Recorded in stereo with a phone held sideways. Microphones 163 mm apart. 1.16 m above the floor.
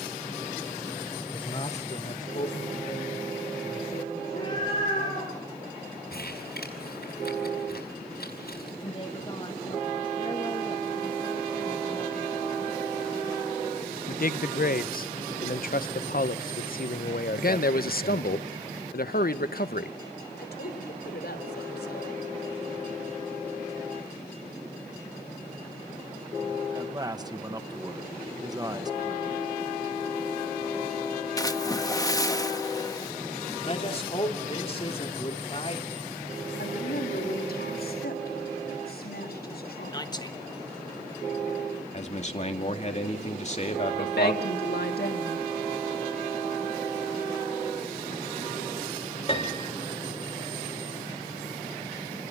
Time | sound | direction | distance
1.3 | a man speaking | 30° left (ahead or behind) | 0.8 m
4.2 | a cat meowing | 30° left (ahead or behind) | 6.5 m
6.1 | crumpling | 80° left | 5.5 m
8.8 | a woman speaking | 30° left (ahead or behind) | 1.5 m
14.1 | a man speaking | 65° left (ahead or behind) | 0.5 m
17.4 | a man speaking | 65° left (ahead or behind) | 0.9 m
20.4 | a woman speaking | 80° left | 3.5 m
26.7 | a man speaking | 25° right (ahead or behind) | 1.4 m
31.4 | a splash | 20° left (ahead or behind) | 0.8 m
33.6 | a man speaking | 35° left (ahead or behind) | 2.5 m
36.6 | a woman speaking | 70° left (ahead or behind) | 8 m
39.9 | a man speaking | 25° left (ahead or behind) | 1.2 m
41.9 | a man speaking | 45° left (ahead or behind) | 2 m
44.0 | a woman speaking | 85° left | 1.8 m
49.3 | a piano | 35° left (ahead or behind) | 1.8 m